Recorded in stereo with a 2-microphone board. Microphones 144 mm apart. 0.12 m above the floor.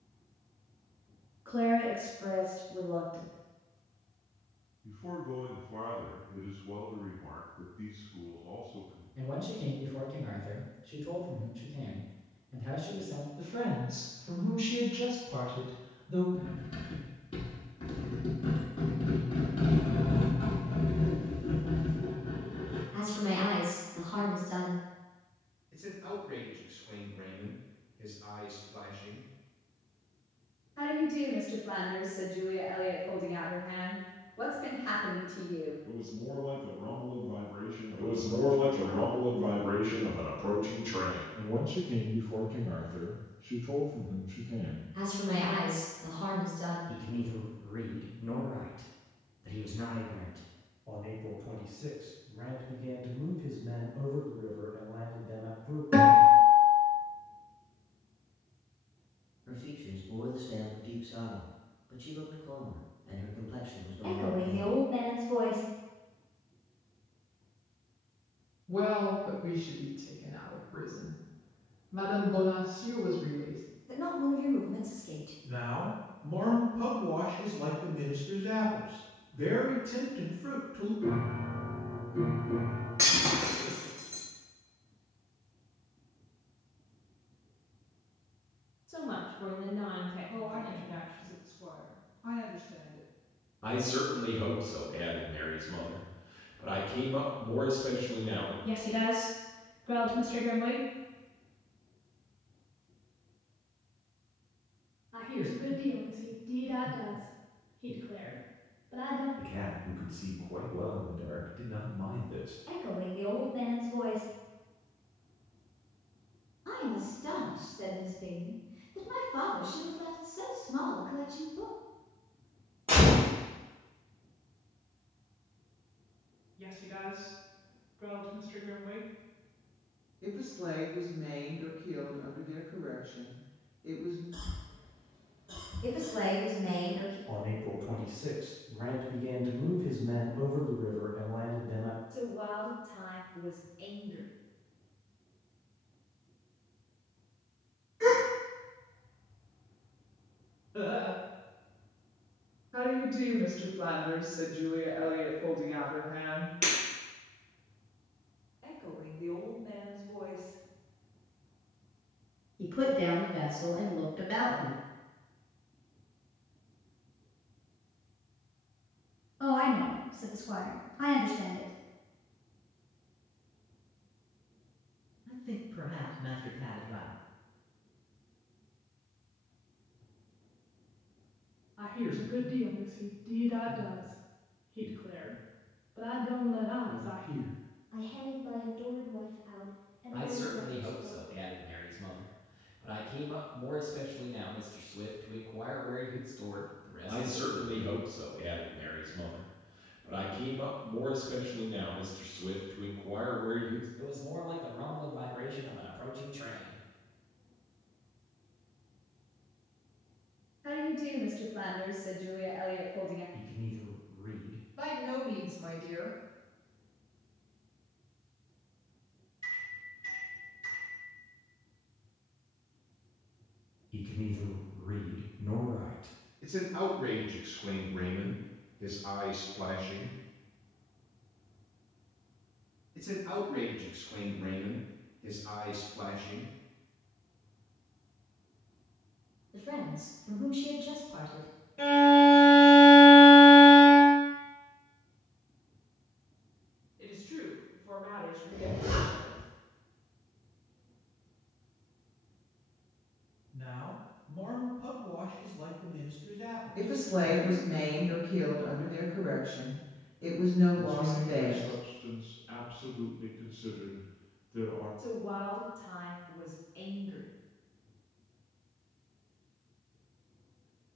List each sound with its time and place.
1.4 s a woman speaking: 15° right (ahead or behind), 1.1 m
4.8 s a man speaking: 15° left (ahead or behind), 1.4 m
9.2 s a man speaking: centre (ahead or behind), 1.3 m
13.4 s a woman speaking: 45° right (ahead or behind), 1.7 m
16.3 s cutlery clinking: 40° left (ahead or behind), 0.8 m
22.9 s a woman speaking: 15° right (ahead or behind), 1.3 m
25.7 s a man speaking: 20° right (ahead or behind), 1.9 m
30.8 s a woman speaking: 25° left (ahead or behind), 1.6 m
35.8 s a man speaking: 35° left (ahead or behind), 1.2 m
38.0 s a man speaking: 15° right (ahead or behind), 1.6 m
41.3 s a man speaking: 25° right (ahead or behind), 1.1 m
44.9 s a woman speaking: 30° right (ahead or behind), 1.3 m
46.9 s a man speaking: 25° left (ahead or behind), 1.2 m
50.9 s a man speaking: 25° right (ahead or behind), 2.0 m
55.9 s a guitar: 15° right (ahead or behind), 0.9 m
59.5 s a man speaking: 15° left (ahead or behind), 1.1 m
64.0 s a woman speaking: 5° left (ahead or behind), 1.1 m
68.7 s a woman speaking: 15° left (ahead or behind), 1.7 m
73.9 s a woman speaking: 20° left (ahead or behind), 1.1 m
75.4 s a man speaking: 20° right (ahead or behind), 1.8 m
81.0 s a piano: 25° right (ahead or behind), 1.4 m
83.0 s breaking glass: 20° right (ahead or behind), 0.7 m
88.9 s a woman speaking: 15° left (ahead or behind), 1.2 m
90.3 s a woman speaking: 15° right (ahead or behind), 1.1 m
93.6 s a man speaking: 15° left (ahead or behind), 1.1 m
98.6 s a woman speaking: 35° left (ahead or behind), 1.3 m
105.1 s a woman speaking: 35° right (ahead or behind), 1.9 m
109.4 s a man speaking: 45° right (ahead or behind), 1.5 m
112.7 s a woman speaking: 10° left (ahead or behind), 1.1 m
116.7 s a woman speaking: 20° left (ahead or behind), 1.1 m
122.9 s a gunshot: 45° right (ahead or behind), 1.2 m
126.6 s a woman speaking: 10° right (ahead or behind), 1.5 m
130.2 s a woman speaking: 15° right (ahead or behind), 1.1 m
134.3 s a cough: 30° right (ahead or behind), 1.4 m
135.8 s a woman speaking: 15° left (ahead or behind), 1.3 m
137.3 s a man speaking: 35° right (ahead or behind), 2.0 m
142.1 s a woman speaking: 35° left (ahead or behind), 1.6 m
148.0 s a gasp: centre (ahead or behind), 1.8 m
150.7 s laughter: 15° left (ahead or behind), 1.1 m
152.7 s a woman speaking: 25° right (ahead or behind), 1.7 m
156.6 s breaking glass: 65° right (ahead or behind), 1.6 m
158.6 s a woman speaking: 30° left (ahead or behind), 1.4 m
162.6 s a woman speaking: 10° left (ahead or behind), 1.5 m
169.4 s a woman speaking: 10° left (ahead or behind), 1.3 m
175.3 s a man speaking: 5° right (ahead or behind), 1.8 m
181.8 s a woman speaking: 5° right (ahead or behind), 1.8 m
187.9 s a woman speaking: 35° left (ahead or behind), 1.4 m
190.1 s a man speaking: 15° left (ahead or behind), 1.3 m
197.1 s a man speaking: 35° right (ahead or behind), 1.6 m
204.0 s a man speaking: 35° right (ahead or behind), 1.9 m
210.6 s a woman speaking: 15° right (ahead or behind), 1.9 m
213.3 s a man speaking: 45° right (ahead or behind), 2.0 m
214.8 s a woman speaking: 10° right (ahead or behind), 2.0 m
219.4 s a microwave: 30° right (ahead or behind), 1.8 m
223.9 s a man speaking: 35° left (ahead or behind), 1.2 m
226.4 s a man speaking: 45° right (ahead or behind), 1.5 m
232.9 s a man speaking: 20° right (ahead or behind), 1.2 m
239.5 s a woman speaking: 45° right (ahead or behind), 1.7 m
241.8 s a violin: 10° left (ahead or behind), 0.9 m
247.0 s a woman speaking: 25° right (ahead or behind), 1.6 m
248.5 s a zipper: 55° right (ahead or behind), 1.3 m
253.5 s a man speaking: 45° right (ahead or behind), 1.9 m
256.8 s a woman speaking: 15° left (ahead or behind), 1.5 m
260.8 s a man speaking: 15° right (ahead or behind), 1.7 m
265.0 s a woman speaking: 20° left (ahead or behind), 1.2 m